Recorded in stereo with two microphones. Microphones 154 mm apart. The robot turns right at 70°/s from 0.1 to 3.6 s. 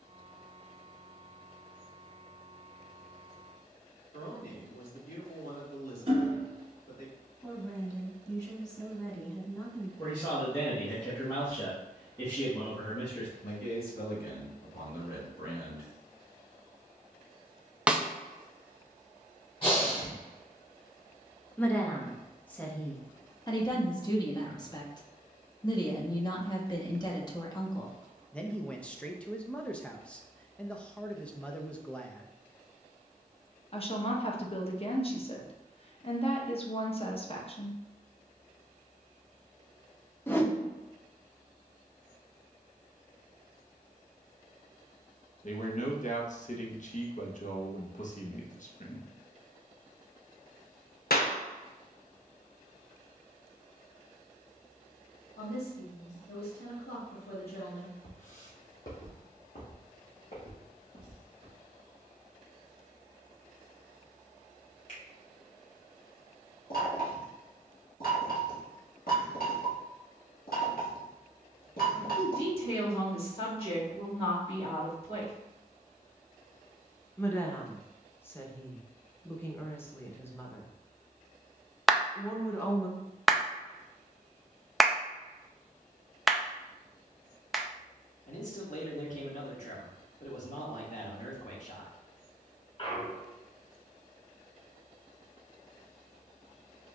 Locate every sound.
4.1 s a man speaking: 70° left (ahead or behind), 2.5 m
6.1 s hammering: 35° right (ahead or behind), 1.2 m
7.4 s a woman speaking: 25° left (ahead or behind), 1.7 m
10.0 s a man speaking: 30° left (ahead or behind), 1.2 m
13.4 s a man speaking: 80° left, 2.0 m
17.9 s a snare drum: 5° right (ahead or behind), 0.5 m
19.6 s breathing: 35° left (ahead or behind), 2 m
21.6 s a woman speaking: 10° left (ahead or behind), 1.1 m
23.5 s a woman speaking: 25° left (ahead or behind), 0.8 m
28.3 s a man speaking: 5° left (ahead or behind), 0.6 m
33.7 s a woman speaking: 40° left (ahead or behind), 0.8 m
40.3 s a whoosh: 15° left (ahead or behind), 0.7 m
45.4 s a man speaking: 55° left (ahead or behind), 0.9 m
51.1 s a clap: 80° left, 0.8 m
55.4 s a woman speaking: 80° left, 2.0 m
58.0 s footsteps: 55° left (ahead or behind), 1.8 m; by 61.5 s 75° left (ahead or behind), 3.5 m
64.9 s a finger snap: 55° left (ahead or behind), 2 m
66.7 s knocking: 75° left (ahead or behind), 1.6 m
71.9 s a woman speaking: 40° left (ahead or behind), 2 m
77.2 s a woman speaking: 15° left (ahead or behind), 0.8 m
81.9 s a clap: centre (ahead or behind), 0.5 m
88.3 s a man speaking: 50° left (ahead or behind), 1.3 m
92.8 s a clunk: 35° left (ahead or behind), 1.0 m